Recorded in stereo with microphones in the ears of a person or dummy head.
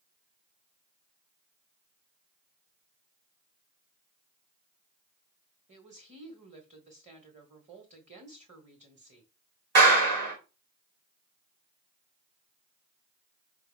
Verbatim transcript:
It was he who lifted the standard of revolt against her regency.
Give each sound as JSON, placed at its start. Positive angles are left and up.
{"t": 5.7, "sound": "a woman speaking", "side_deg": -30, "distance_m": 2.0}
{"t": 9.8, "sound": "a clap", "side_deg": -50, "distance_m": 2.5}